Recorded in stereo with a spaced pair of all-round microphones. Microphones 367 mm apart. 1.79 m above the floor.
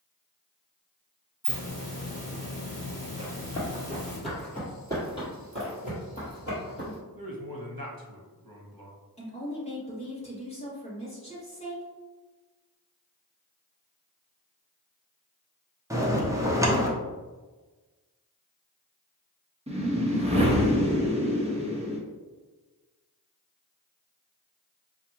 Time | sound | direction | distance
1.4 | a hiss | 10° right (ahead or behind) | 1.7 m
3.2 | running footsteps | 15° right (ahead or behind) | 1.9 m
7.2 | a man speaking | 70° right (ahead or behind) | 0.9 m
9.2 | a woman speaking | 15° left (ahead or behind) | 1.6 m
15.9 | a bell | 10° right (ahead or behind) | 0.6 m
19.7 | a whoosh | 15° right (ahead or behind) | 0.6 m